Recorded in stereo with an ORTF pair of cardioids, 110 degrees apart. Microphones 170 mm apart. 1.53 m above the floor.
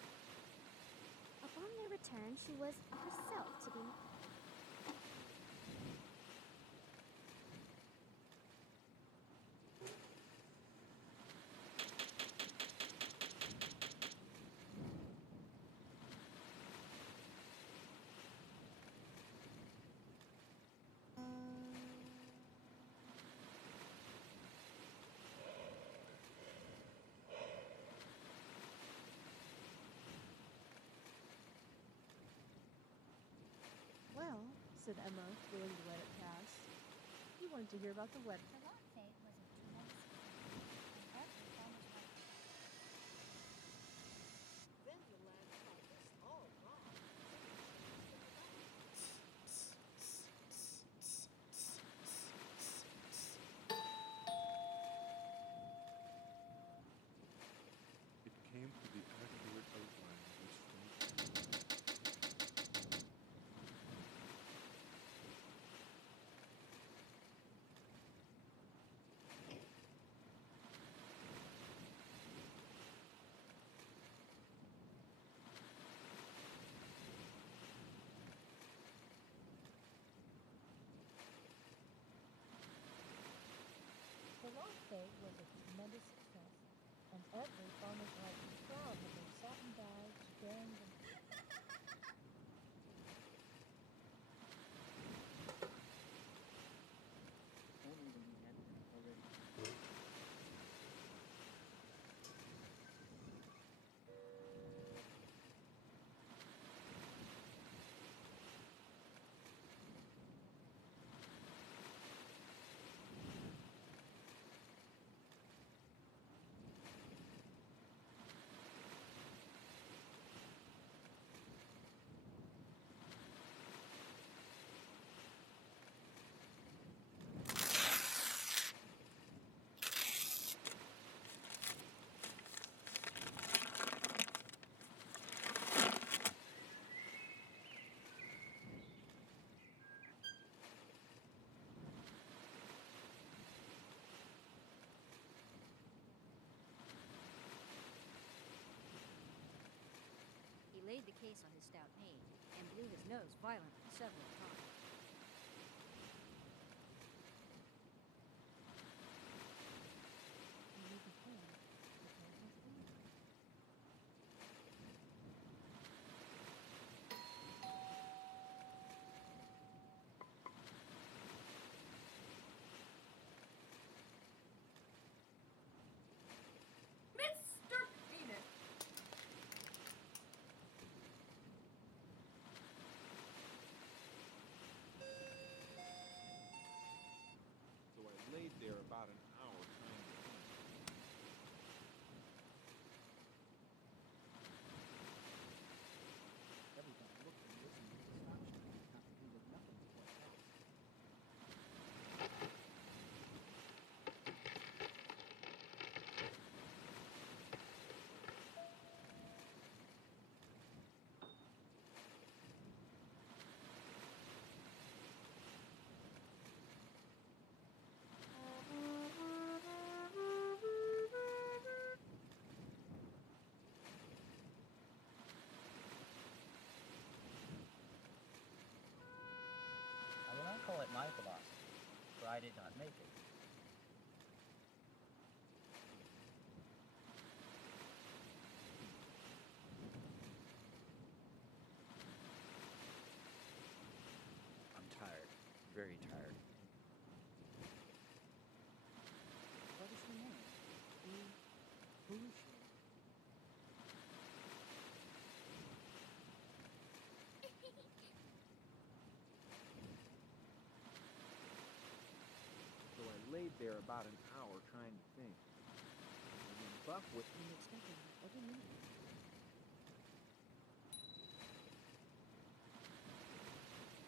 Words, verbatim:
Upon their return, she was herself to be... Well, said Emma, willing to let it pass. You wanted to hear about the wedding. The latte was a tremendous and Arthur found it right. Then the lad called this all wrong. It came to the accurate outline which The latte was a tremendous success, and every farmer's wife was proud of their satin bags bearing them. Only when he had them already. He laid the case on his stout knee and blew his nose violently several times. Mister Penis! So I laid there about an hour trying to think. Everybody looked and listened with astonishment and comprehended nothing of what passed. I will not call it my philosophy, for I did not make it. I'm tired, very tired. What is her name? Who, who is she? So I laid there about an hour trying to think. And then Buck was unexpected every minute.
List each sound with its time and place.
1.4 s a woman speaking: 15° right
2.9 s a sliding door: 30° left
9.8 s a drill: 60° right
11.8 s a gunshot: 35° right
21.2 s a guitar: 15° right
25.3 s breathing: 60° right
34.1 s a woman speaking: 20° right
38.5 s a woman speaking: 60° right
42.2 s sawing: 65° right
44.8 s a woman speaking: 45° left
48.9 s a hiss: 40° left
53.7 s a doorbell: 25° left
58.2 s a man speaking: 60° right
61.0 s a gunshot: 25° right
69.2 s a drawer: 45° left
84.4 s a woman speaking: 25° right
91.0 s laughter: 50° right
95.5 s a door slam: 20° right
97.8 s a man speaking: 70° left
99.6 s a drill: 65° left
104.1 s a car horn: 70° right
115.6 s a thud: 20° right
127.5 s tearing paper: straight ahead
130.7 s crumpling: 15° left
136.5 s a bird: 35° right
140.2 s a violin: 60° right
150.7 s a woman speaking: 65° right
160.8 s a woman speaking: 70° right
167.1 s a doorbell: 65° right
170.2 s frying: 35° left
177.2 s a shout: 10° left
178.8 s crushing: 25° left
185.0 s a doorbell: 55° right
188.0 s a man speaking: 45° right
190.9 s hammering: 5° left
196.8 s a man speaking: 55° right
201.9 s a crack: 65° left
208.6 s a piano: 60° left
211.2 s a piano: 60° right
218.3 s a flute: 20° left
229.0 s a trumpet: 25° left
230.3 s a man speaking: 5° right
244.7 s a man speaking: straight ahead
249.7 s a woman speaking: 35° right
257.4 s a giggle: 40° left
263.0 s a man speaking: 10° left
267.3 s a woman speaking: 40° right
270.9 s a bicycle bell: 45° left